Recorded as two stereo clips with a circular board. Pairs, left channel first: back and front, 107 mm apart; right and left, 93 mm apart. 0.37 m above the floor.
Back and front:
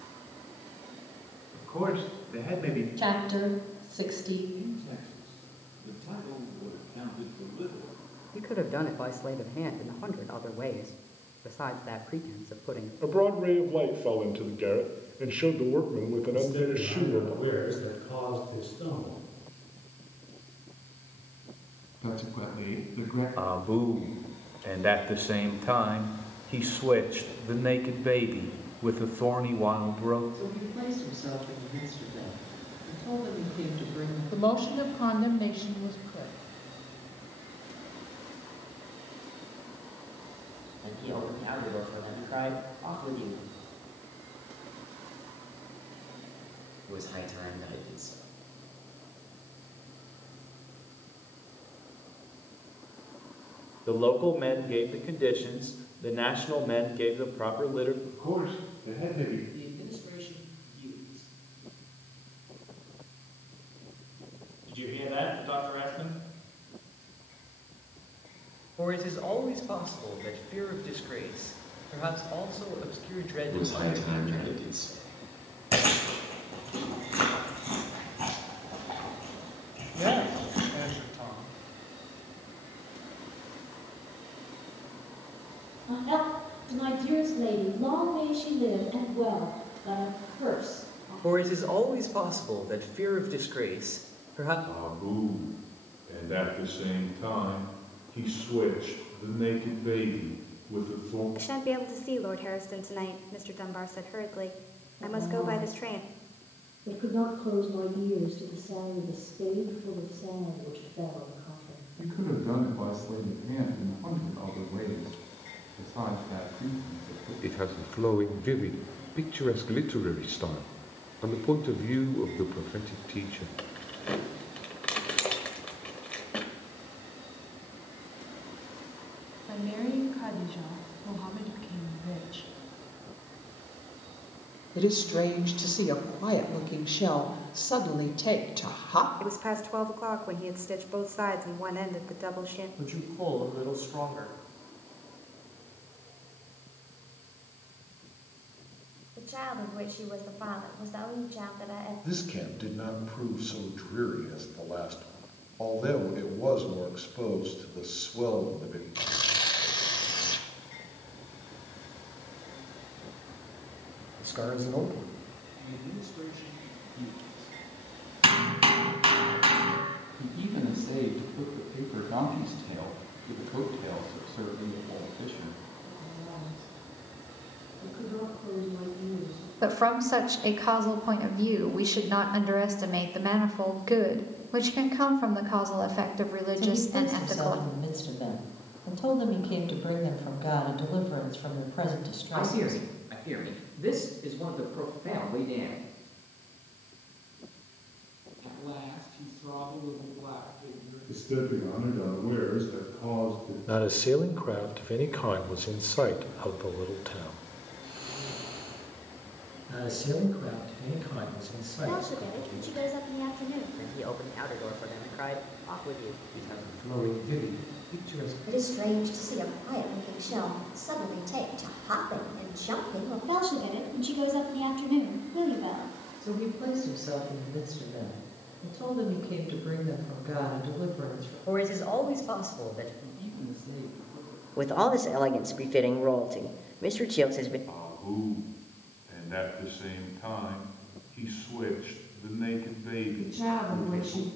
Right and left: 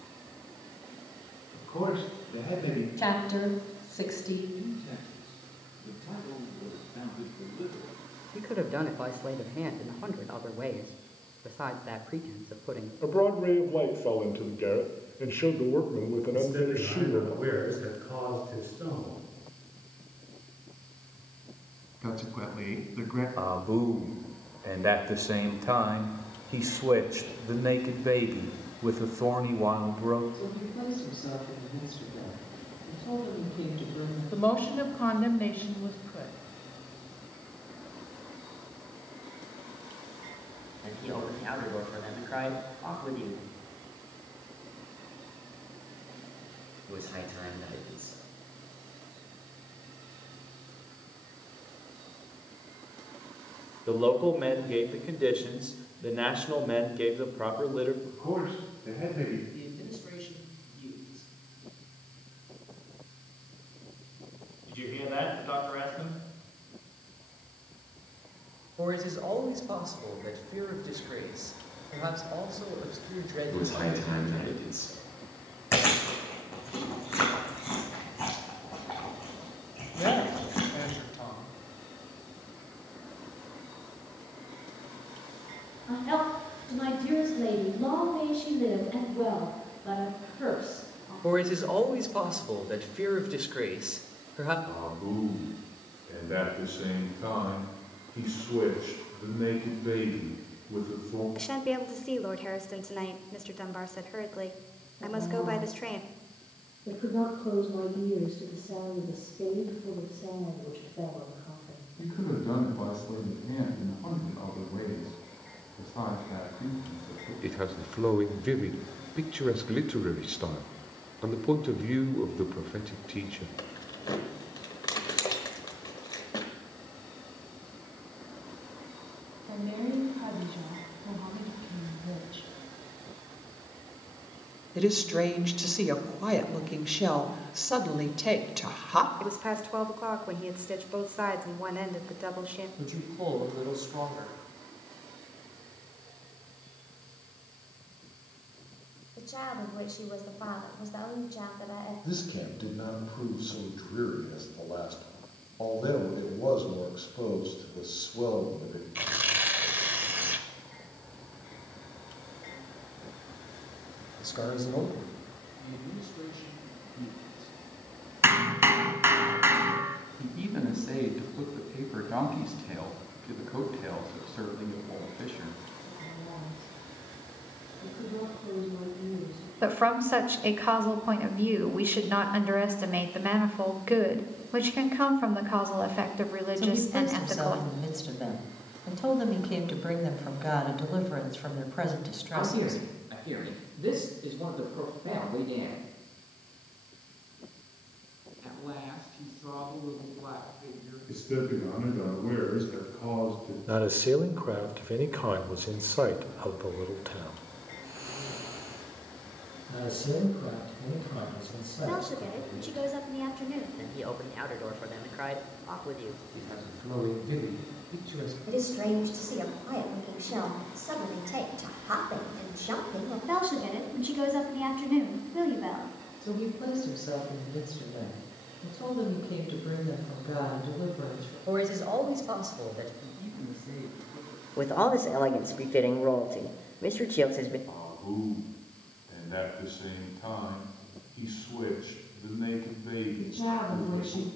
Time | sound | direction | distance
1.5 | a man speaking | 75° right | 4.5 m
3.0 | a woman speaking | 40° right | 2 m
4.5 | a man speaking | 25° right | 6.5 m
8.3 | a man speaking | 140° left | 1.0 m
13.0 | a man speaking | 65° right | 1.2 m
16.3 | a man speaking | 155° left | 4 m
22.0 | a man speaking | 175° left | 3 m
23.4 | a man speaking | 60° left | 1.0 m
30.3 | a woman speaking | 70° right | 6 m
34.3 | a woman speaking | 150° right | 1.2 m
40.8 | a man speaking | 5° right | 3 m
46.9 | a man speaking | 35° left | 1.8 m
53.9 | a man speaking | 140° left | 1.2 m
58.0 | a man speaking | 20° left | 5 m
59.5 | a man speaking | 5° right | 3.5 m
64.7 | a man speaking | 25° right | 4 m
68.8 | a man speaking | 105° left | 1.8 m
73.5 | a man speaking | 30° right | 3 m
75.7 | chewing | 25° right | 7 m
79.9 | a man speaking | 50° right | 1.6 m
85.9 | a woman speaking | 15° right | 5 m
91.2 | a man speaking | 25° left | 1.3 m
94.7 | a man speaking | 40° left | 5.5 m
101.3 | a woman speaking | 160° right | 0.9 m
105.0 | a woman speaking | 10° right | 6.5 m
112.0 | a man speaking | 50° right | 2.5 m
117.4 | a man speaking | 150° left | 0.8 m
123.6 | keys jangling | 105° right | 1.2 m
129.5 | a woman speaking | 90° left | 2 m
134.8 | a woman speaking | 175° left | 1.2 m
139.2 | a woman speaking | 40° left | 0.9 m
142.8 | a man speaking | 65° left | 2.0 m
149.2 | a woman speaking | 65° right | 1.8 m
152.0 | a man speaking | 95° right | 2 m
158.9 | tearing paper | 150° left | 0.8 m
164.2 | a man speaking | 65° right | 1.6 m
165.6 | a man speaking | 50° right | 3 m
168.2 | hammering | 30° left | 0.6 m
170.2 | a man speaking | 15° left | 2.5 m
175.9 | a woman speaking | 85° right | 4.5 m
179.6 | a woman speaking | 35° left | 1.1 m
186.6 | a woman speaking | straight behind | 2.5 m
192.3 | a man speaking | 60° left | 4 m
198.4 | a woman speaking | 15° left | 3.5 m
201.1 | a man speaking | 5° right | 7.5 m
203.7 | a man speaking | 120° left | 0.9 m
207.8 | snoring | 40° left | 3 m
209.7 | a man speaking | 90° right | 4.5 m
211.9 | a woman speaking | 165° left | 1.0 m
213.8 | a man speaking | 165° left | 1.0 m
216.3 | a man speaking | 125° left | 3 m
218.5 | a woman speaking | 45° left | 2 m
223.3 | a woman speaking | 20° left | 2.5 m
226.2 | a woman speaking | 50° right | 5.5 m
231.5 | a man speaking | 120° left | 1.8 m
233.0 | a man speaking | 25° left | 3 m
234.6 | a man speaking | 90° right | 0.8 m
237.7 | a man speaking | 110° right | 3 m
243.2 | a woman speaking | 85° right | 3 m